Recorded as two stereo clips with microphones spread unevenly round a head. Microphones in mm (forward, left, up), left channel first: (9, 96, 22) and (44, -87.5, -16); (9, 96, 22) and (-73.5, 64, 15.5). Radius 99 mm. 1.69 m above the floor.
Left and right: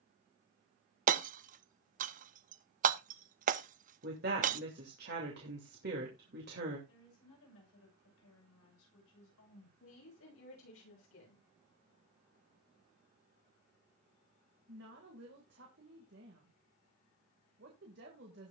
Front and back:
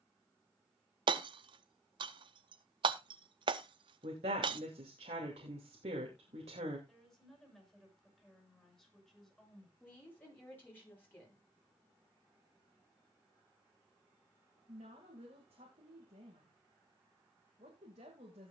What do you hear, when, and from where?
1.1 s hammering: 130° right, 0.5 m
4.0 s a woman speaking: 125° right, 2.5 m
6.9 s a woman speaking: 105° left, 7.5 m
9.8 s a woman speaking: 90° left, 10 m
14.7 s a woman speaking: 120° right, 2 m